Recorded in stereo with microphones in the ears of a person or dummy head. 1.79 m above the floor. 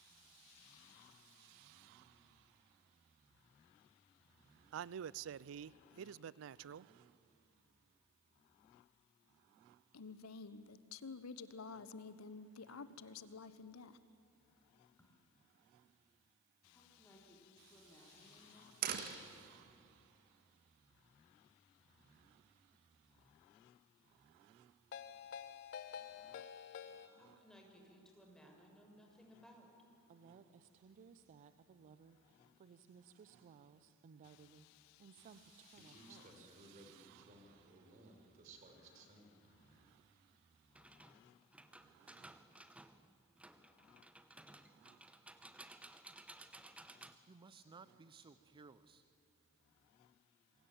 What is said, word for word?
I knew it, said he. It is but natural. In vain, the too rigid laws made them the arbiters of life and death. About. A love as tender as that of a lover for his mistress dwells, undoubtedly, in some paternal heart. The slightest sound. You must not be so careless.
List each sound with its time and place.
4.7 s a man speaking: 65° right (ahead or behind), 0.6 m
9.9 s a woman speaking: 80° left, 1.2 m
15.0 s a crack: 10° left (ahead or behind), 2.5 m
16.7 s a woman speaking: 10° left (ahead or behind), 3.5 m
18.8 s a door slam: 45° right (ahead or behind), 1.7 m
24.9 s a ringtone: 45° left (ahead or behind), 0.9 m
27.2 s a woman speaking: 5° left (ahead or behind), 6.5 m
30.1 s a woman speaking: 45° right (ahead or behind), 0.7 m
35.8 s a man speaking: 45° right (ahead or behind), 6 m
40.8 s a rattle: 5° right (ahead or behind), 0.8 m
47.3 s a man speaking: 25° right (ahead or behind), 0.8 m